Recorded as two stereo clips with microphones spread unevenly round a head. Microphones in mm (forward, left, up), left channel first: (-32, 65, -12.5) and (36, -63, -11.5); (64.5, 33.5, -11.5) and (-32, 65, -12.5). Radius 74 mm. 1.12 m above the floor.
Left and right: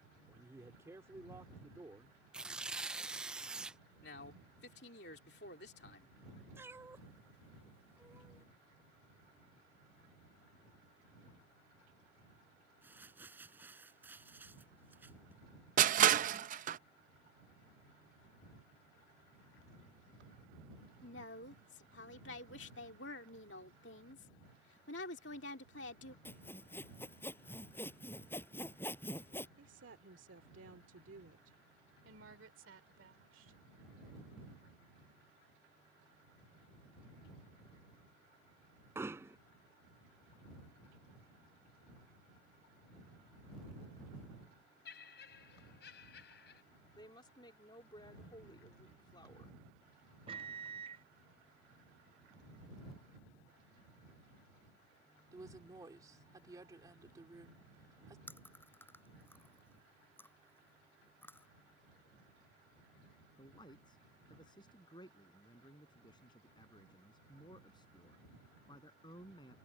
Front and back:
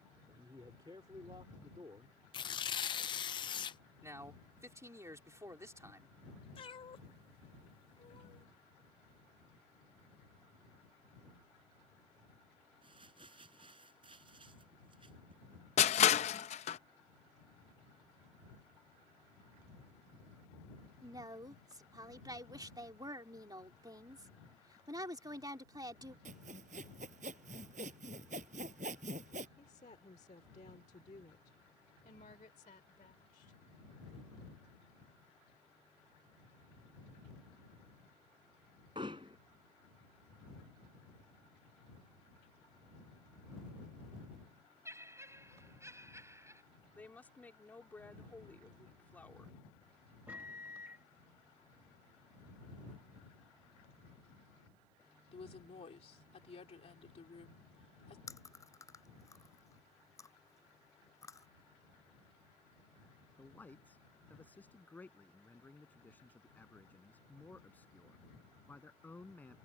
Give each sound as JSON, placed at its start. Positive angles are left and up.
{"t": 0.3, "sound": "a man speaking", "azimuth_deg": -135}
{"t": 2.3, "sound": "tearing paper", "azimuth_deg": 25}
{"t": 4.0, "sound": "a man speaking", "azimuth_deg": 100}
{"t": 6.5, "sound": "a cat meowing", "azimuth_deg": 15}
{"t": 12.8, "sound": "crumpling", "azimuth_deg": -140}
{"t": 15.8, "sound": "crushing", "azimuth_deg": -30}
{"t": 21.0, "sound": "a woman speaking", "azimuth_deg": 110}
{"t": 26.2, "sound": "sawing", "azimuth_deg": -165}
{"t": 29.6, "sound": "a woman speaking", "azimuth_deg": -70}
{"t": 32.0, "sound": "a woman speaking", "azimuth_deg": -65}
{"t": 39.0, "sound": "hammering", "azimuth_deg": -135}
{"t": 44.9, "sound": "laughter", "azimuth_deg": 100}
{"t": 47.0, "sound": "a woman speaking", "azimuth_deg": 55}
{"t": 50.3, "sound": "a microwave", "azimuth_deg": -120}
{"t": 55.3, "sound": "a woman speaking", "azimuth_deg": 5}
{"t": 58.3, "sound": "chewing", "azimuth_deg": 40}
{"t": 63.4, "sound": "a man speaking", "azimuth_deg": 55}